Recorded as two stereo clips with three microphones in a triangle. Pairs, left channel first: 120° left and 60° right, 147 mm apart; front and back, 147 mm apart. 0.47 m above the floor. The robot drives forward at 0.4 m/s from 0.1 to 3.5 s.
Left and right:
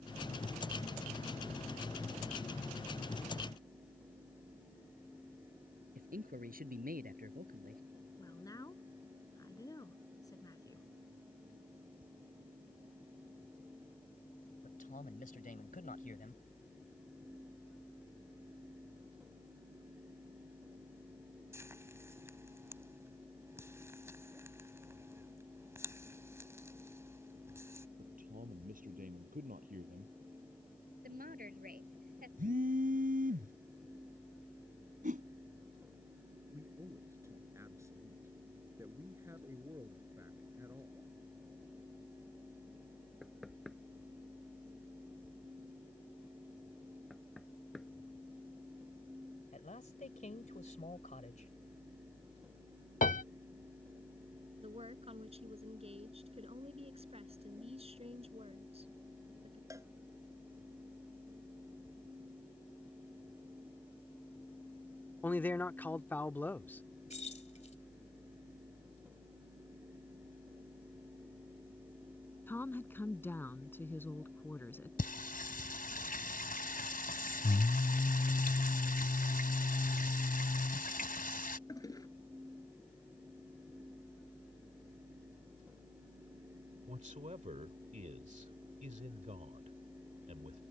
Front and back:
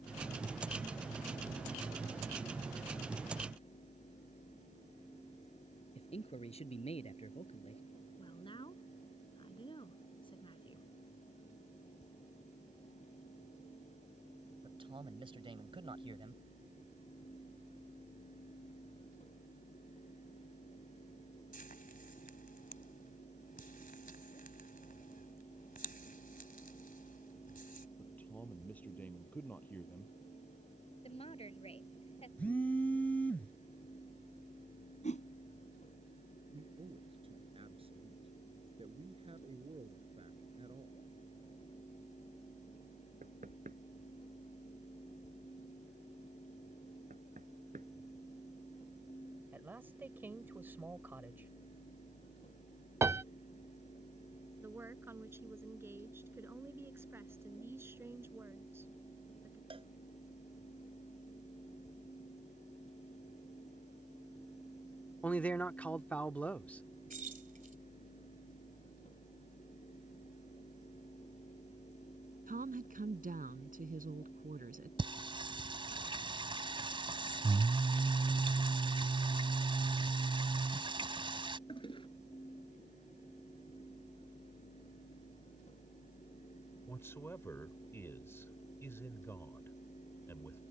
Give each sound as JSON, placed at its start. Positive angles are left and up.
{"t": 6.0, "sound": "a man speaking", "azimuth_deg": -45}
{"t": 8.2, "sound": "a woman speaking", "azimuth_deg": 55}
{"t": 14.6, "sound": "a man speaking", "azimuth_deg": 130}
{"t": 21.5, "sound": "frying", "azimuth_deg": 10}
{"t": 28.0, "sound": "a man speaking", "azimuth_deg": -80}
{"t": 31.0, "sound": "a woman speaking", "azimuth_deg": -50}
{"t": 32.4, "sound": "a phone buzzing", "azimuth_deg": -80}
{"t": 35.0, "sound": "a whoosh", "azimuth_deg": -35}
{"t": 36.5, "sound": "a man speaking", "azimuth_deg": -130}
{"t": 43.2, "sound": "knocking", "azimuth_deg": -150}
{"t": 49.5, "sound": "a man speaking", "azimuth_deg": 105}
{"t": 53.0, "sound": "a piano", "azimuth_deg": 110}
{"t": 54.6, "sound": "a woman speaking", "azimuth_deg": -105}
{"t": 59.7, "sound": "a cowbell", "azimuth_deg": -130}
{"t": 65.2, "sound": "a man speaking", "azimuth_deg": 65}
{"t": 67.1, "sound": "keys jangling", "azimuth_deg": 160}
{"t": 72.5, "sound": "a woman speaking", "azimuth_deg": -165}
{"t": 75.0, "sound": "singing", "azimuth_deg": 125}
{"t": 81.7, "sound": "a toilet flushing", "azimuth_deg": 55}
{"t": 86.9, "sound": "a man speaking", "azimuth_deg": -70}